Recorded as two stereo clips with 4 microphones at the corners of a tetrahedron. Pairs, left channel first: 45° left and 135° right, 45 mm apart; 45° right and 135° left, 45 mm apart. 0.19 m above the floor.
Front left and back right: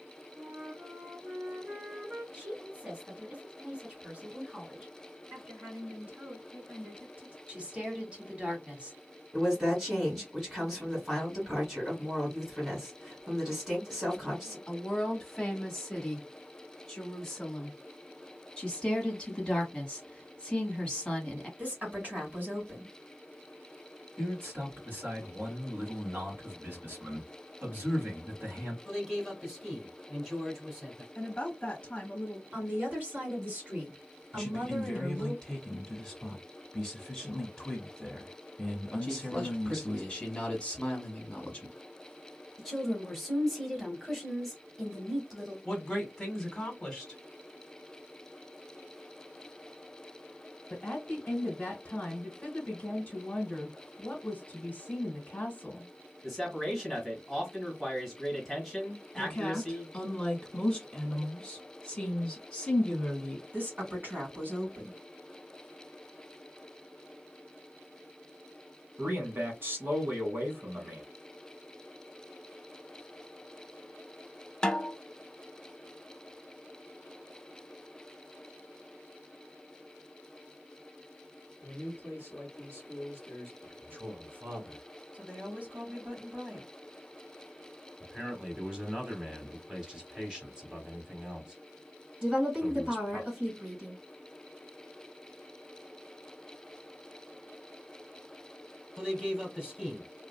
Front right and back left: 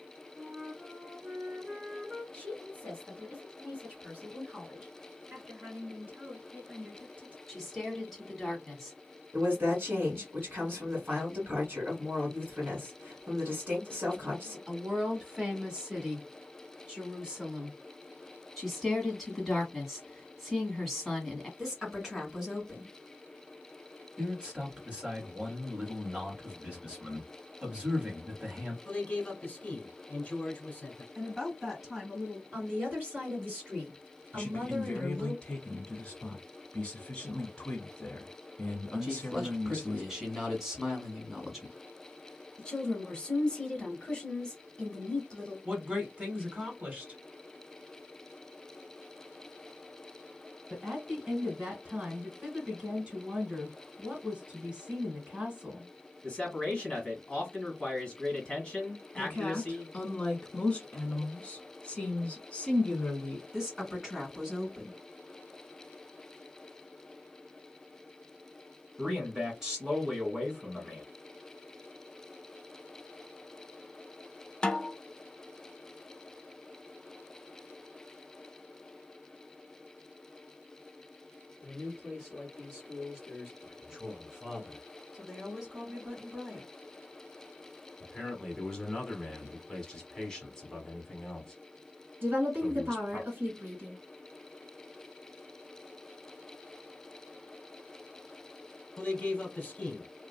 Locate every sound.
0.3 s a flute: 170° right, 2.5 m
2.3 s a woman speaking: 175° left, 1.8 m
5.3 s a woman speaking: straight behind, 2 m
7.5 s a woman speaking: 130° right, 1.2 m
9.3 s a woman speaking: 160° left, 1.6 m
14.7 s a woman speaking: 110° left, 1.1 m
18.6 s a woman speaking: 40° left, 1.3 m
21.6 s a woman speaking: 150° right, 1.8 m
24.2 s a man speaking: 160° right, 1.8 m
28.9 s a man speaking: 65° right, 1.1 m
31.1 s a woman speaking: 50° left, 1.1 m
32.5 s a woman speaking: straight behind, 2.5 m
34.3 s a man speaking: 20° right, 1.1 m
39.0 s a man speaking: 60° left, 1.5 m
42.6 s a woman speaking: 45° right, 1.1 m
45.6 s a woman speaking: 120° left, 1.4 m
50.7 s a woman speaking: 80° left, 1.3 m
56.2 s a man speaking: 50° right, 1.5 m
59.1 s a woman speaking: 20° right, 1.2 m
63.5 s a woman speaking: 150° right, 1.8 m
69.0 s a man speaking: 150° right, 1.7 m
74.6 s a snare drum: 10° right, 0.5 m
81.6 s a man speaking: 160° right, 2 m
83.6 s a man speaking: 150° right, 1.4 m
85.1 s a woman speaking: 155° right, 1.4 m
88.0 s a man speaking: 95° right, 1.0 m
92.2 s a woman speaking: 160° left, 1.9 m
99.0 s a man speaking: 85° right, 1.1 m